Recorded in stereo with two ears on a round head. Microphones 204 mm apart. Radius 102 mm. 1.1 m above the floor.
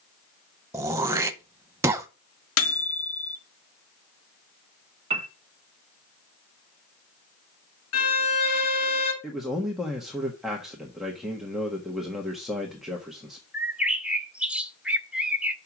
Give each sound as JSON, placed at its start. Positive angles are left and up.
{"t": 0.7, "sound": "throat clearing", "side_deg": -15, "distance_m": 0.9}
{"t": 2.6, "sound": "a microwave", "side_deg": 80, "distance_m": 1.2}
{"t": 5.1, "sound": "a piano", "side_deg": -25, "distance_m": 1.2}
{"t": 7.9, "sound": "a violin", "side_deg": 85, "distance_m": 5.5}
{"t": 9.2, "sound": "a man speaking", "side_deg": 0, "distance_m": 1.4}
{"t": 13.5, "sound": "a bird", "side_deg": -5, "distance_m": 0.7}